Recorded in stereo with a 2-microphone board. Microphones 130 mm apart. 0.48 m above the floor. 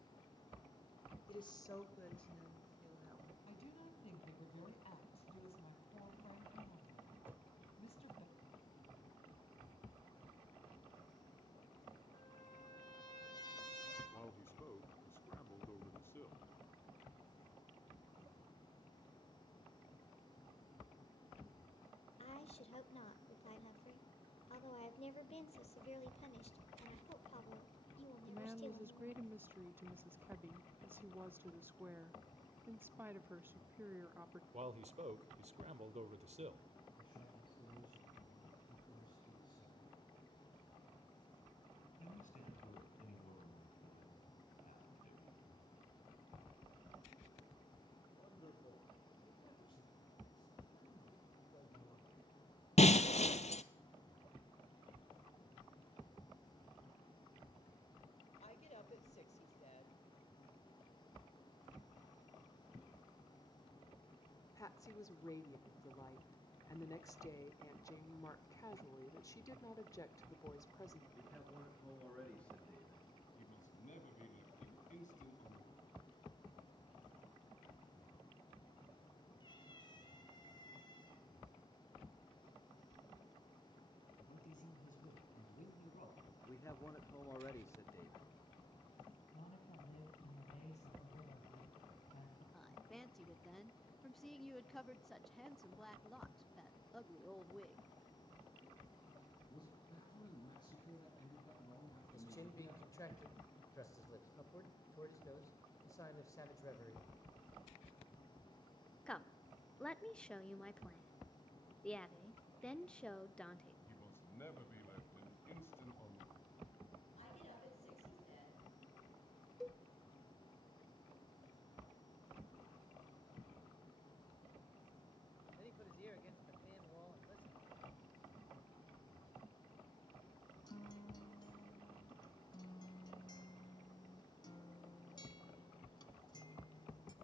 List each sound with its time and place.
1.3 s a woman speaking: 45° left (ahead or behind), 1.9 m; by 3.4 s 20° right (ahead or behind), 3 m
3.5 s a woman speaking: 50° left (ahead or behind), 2.5 m
7.2 s a whoosh: 15° right (ahead or behind), 0.9 m
12.1 s a trumpet: 30° left (ahead or behind), 9 m
14.1 s a man speaking: 20° left (ahead or behind), 1.0 m
22.2 s a woman speaking: 55° left (ahead or behind), 1.4 m
28.3 s a woman speaking: 15° right (ahead or behind), 0.7 m
34.5 s a man speaking: 60° right (ahead or behind), 1.2 m
37.0 s a man speaking: 35° left (ahead or behind), 5 m
42.0 s a man speaking: 75° left (ahead or behind), 6 m
48.1 s a man speaking: 35° left (ahead or behind), 2.5 m
52.8 s breaking glass: 60° left (ahead or behind), 1.0 m
58.4 s a woman speaking: 60° left (ahead or behind), 1.8 m
64.5 s a woman speaking: 25° left (ahead or behind), 1.2 m
71.1 s a man speaking: 10° left (ahead or behind), 7 m
73.4 s a man speaking: 75° left (ahead or behind), 4 m
79.4 s a cat meowing: 35° left (ahead or behind), 4 m
84.3 s a man speaking: 80° left, 4 m
86.5 s a man speaking: 20° left (ahead or behind), 0.7 m
89.3 s a man speaking: 65° left (ahead or behind), 3 m
92.5 s a woman speaking: centre (ahead or behind), 0.7 m
99.5 s a man speaking: 35° left (ahead or behind), 5 m
102.1 s a man speaking: 25° left (ahead or behind), 1.8 m
109.1 s a woman speaking: 5° left (ahead or behind), 0.8 m
113.9 s a man speaking: 20° left (ahead or behind), 2.5 m
117.2 s a woman speaking: 60° left (ahead or behind), 7.5 m
119.6 s a cowbell: 5° left (ahead or behind), 1.6 m
125.6 s a man speaking: 10° left (ahead or behind), 1.6 m
130.7 s a guitar: 35° left (ahead or behind), 1.2 m